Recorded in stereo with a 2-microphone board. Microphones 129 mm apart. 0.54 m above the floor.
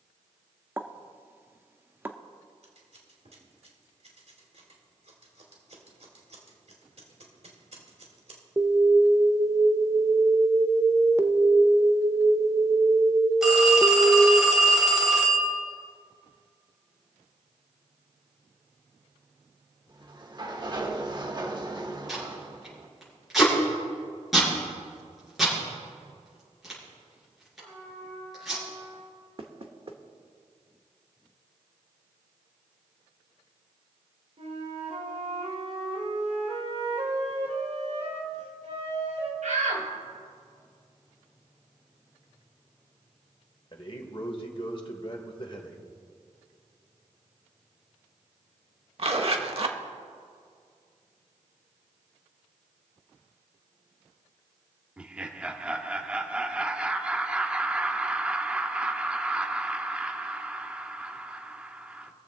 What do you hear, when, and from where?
0.8 s a pop: 15° right (ahead or behind), 0.6 m
2.6 s scissors: 60° right (ahead or behind), 2.5 m
8.6 s an alarm: 25° right (ahead or behind), 0.8 m
13.4 s a phone ringing: 5° right (ahead or behind), 1.7 m
19.9 s a sliding door: 35° right (ahead or behind), 0.9 m
22.1 s tape being pulled: centre (ahead or behind), 4.5 m
27.6 s a trumpet: 75° right (ahead or behind), 4.5 m
29.4 s knocking: 45° right (ahead or behind), 0.8 m
34.4 s a flute: 60° right (ahead or behind), 1.9 m
39.4 s a shout: 75° right (ahead or behind), 2.5 m
43.7 s a man speaking: 40° left (ahead or behind), 1.6 m
49.0 s a zipper: 50° right (ahead or behind), 0.9 m
55.0 s laughter: 10° right (ahead or behind), 0.7 m